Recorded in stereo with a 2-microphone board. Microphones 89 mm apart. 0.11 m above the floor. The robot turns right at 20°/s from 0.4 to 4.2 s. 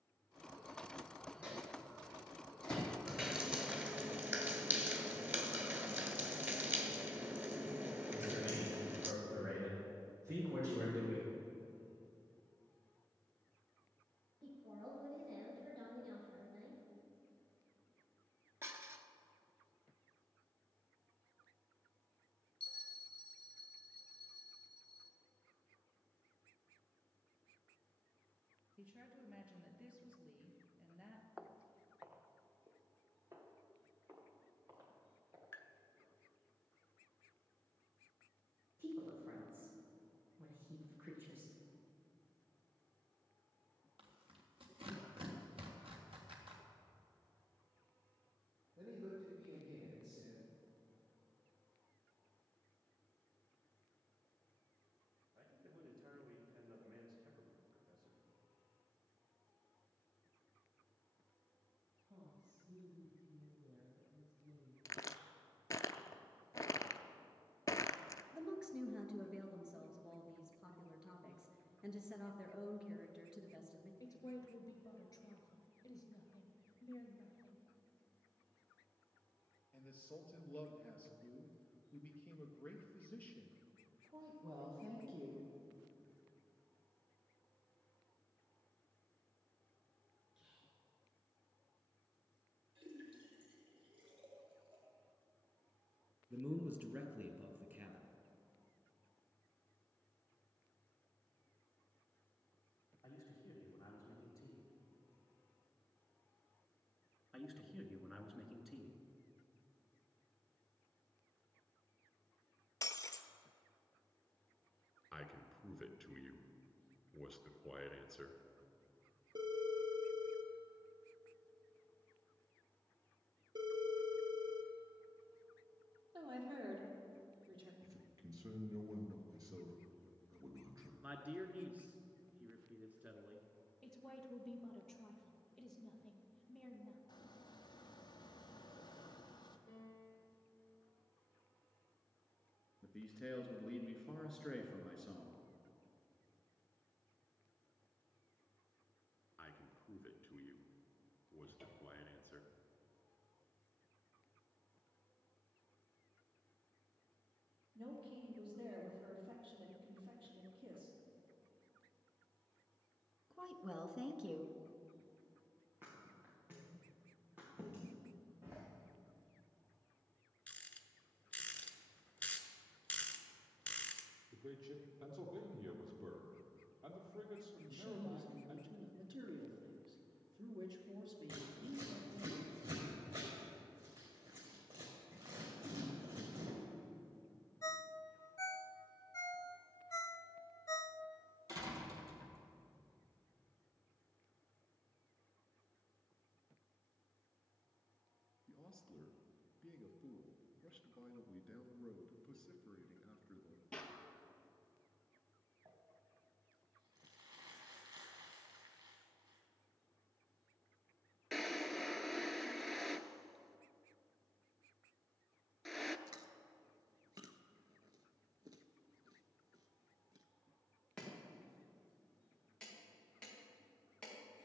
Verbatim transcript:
He tried to imagine that this was Lee and that. Then he looked at me again and said, I think that would entirely depend on the man's temperament, Professor. Talk smooth here and there, but with no The monks knew how to avail themselves of all these popular topics, and to set off their own character to the best of the... Its weight will be but a trifle. It is nothing, mere nothing. And the Sultan loved Hassebu, who became a great physician. Quite well, thank you. The moon was directly above the cabin. I used to hear you when I was making tea. I used to hear you when I was making tea. I can prove it to you, was the quiet answer. Oh, I've heard. Return. If it concerned no one but myself, I would not trouble. My dear niece, he repeated steadily. Its weight will be but a trifle. It is nothing, mere nothing. But these tales would lead me far astray from my song. I can prove it to you, was the quiet answer. No king was there with her affectionate, confectionate kiss. Quite well, thank you. The great ship Pennsylvania was burned, and the frigates and maritime an invention of material things, through which for speed each The ostler, being a fool, rushed violently down the road, vociferating after them.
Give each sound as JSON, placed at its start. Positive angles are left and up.
{"t": 1.4, "sound": "a microwave", "side_deg": -15, "distance_m": 5.0}
{"t": 3.1, "sound": "dripping", "side_deg": -5, "distance_m": 1.2}
{"t": 8.1, "sound": "a man speaking", "side_deg": -35, "distance_m": 5.0}
{"t": 14.4, "sound": "a woman speaking", "side_deg": -55, "distance_m": 5.5}
{"t": 18.6, "sound": "dishes clattering", "side_deg": -30, "distance_m": 1.0}
{"t": 22.6, "sound": "a bell", "side_deg": -45, "distance_m": 1.7}
{"t": 28.8, "sound": "a woman speaking", "side_deg": -15, "distance_m": 2.5}
{"t": 31.4, "sound": "footsteps", "side_deg": -10, "distance_m": 1.0}
{"t": 35.5, "sound": "tapping", "side_deg": 30, "distance_m": 0.8}
{"t": 38.8, "sound": "a woman speaking", "side_deg": -25, "distance_m": 6.0}
{"t": 44.0, "sound": "tearing paper", "side_deg": -90, "distance_m": 3.5}
{"t": 48.8, "sound": "a man speaking", "side_deg": -65, "distance_m": 4.0}
{"t": 55.4, "sound": "a man speaking", "side_deg": -55, "distance_m": 4.5}
{"t": 62.1, "sound": "a woman speaking", "side_deg": -50, "distance_m": 3.0}
{"t": 64.8, "sound": "a crack", "side_deg": 40, "distance_m": 0.5}
{"t": 68.3, "sound": "a woman speaking", "side_deg": -10, "distance_m": 2.0}
{"t": 74.0, "sound": "a woman speaking", "side_deg": 45, "distance_m": 1.7}
{"t": 79.7, "sound": "a man speaking", "side_deg": 20, "distance_m": 2.0}
{"t": 84.0, "sound": "a woman speaking", "side_deg": -50, "distance_m": 3.0}
{"t": 90.4, "sound": "whispering", "side_deg": -10, "distance_m": 1.8}
{"t": 92.8, "sound": "a splash", "side_deg": -65, "distance_m": 3.5}
{"t": 96.3, "sound": "a man speaking", "side_deg": -20, "distance_m": 1.7}
{"t": 103.0, "sound": "a man speaking", "side_deg": 40, "distance_m": 5.5}
{"t": 107.3, "sound": "a man speaking", "side_deg": 0, "distance_m": 1.7}
{"t": 112.8, "sound": "breaking glass", "side_deg": 40, "distance_m": 0.8}
{"t": 115.1, "sound": "a man speaking", "side_deg": 5, "distance_m": 1.1}
{"t": 119.3, "sound": "a phone ringing", "side_deg": -55, "distance_m": 1.4}
{"t": 126.1, "sound": "a woman speaking", "side_deg": -65, "distance_m": 3.5}
{"t": 127.8, "sound": "a man speaking", "side_deg": -45, "distance_m": 2.5}
{"t": 131.0, "sound": "a man speaking", "side_deg": -20, "distance_m": 1.3}
{"t": 133.8, "sound": "a woman speaking", "side_deg": 5, "distance_m": 3.0}
{"t": 137.1, "sound": "a squeak", "side_deg": 50, "distance_m": 1.6}
{"t": 139.7, "sound": "a piano", "side_deg": 60, "distance_m": 3.5}
{"t": 142.8, "sound": "a man speaking", "side_deg": 5, "distance_m": 1.4}
{"t": 149.4, "sound": "a man speaking", "side_deg": 25, "distance_m": 1.1}
{"t": 151.4, "sound": "a cupboard door", "side_deg": 0, "distance_m": 3.0}
{"t": 157.8, "sound": "a woman speaking", "side_deg": -65, "distance_m": 4.0}
{"t": 163.3, "sound": "a woman speaking", "side_deg": -10, "distance_m": 1.1}
{"t": 165.8, "sound": "a thud", "side_deg": -20, "distance_m": 5.5}
{"t": 168.4, "sound": "a door slam", "side_deg": -35, "distance_m": 5.0}
{"t": 170.5, "sound": "a rattle", "side_deg": 15, "distance_m": 1.1}
{"t": 174.3, "sound": "a man speaking", "side_deg": -50, "distance_m": 2.5}
{"t": 177.5, "sound": "a man speaking", "side_deg": -55, "distance_m": 2.5}
{"t": 181.3, "sound": "scissors", "side_deg": -65, "distance_m": 5.5}
{"t": 187.6, "sound": "a ringtone", "side_deg": 40, "distance_m": 0.7}
{"t": 191.5, "sound": "a door slam", "side_deg": -45, "distance_m": 2.5}
{"t": 198.5, "sound": "a man speaking", "side_deg": 10, "distance_m": 1.2}
{"t": 203.7, "sound": "a clap", "side_deg": 10, "distance_m": 1.8}
{"t": 205.7, "sound": "crumpling", "side_deg": -55, "distance_m": 3.0}
{"t": 211.3, "sound": "a drawer", "side_deg": 0, "distance_m": 0.6}
{"t": 216.1, "sound": "chewing", "side_deg": -50, "distance_m": 0.9}
{"t": 221.0, "sound": "chopping", "side_deg": 10, "distance_m": 5.0}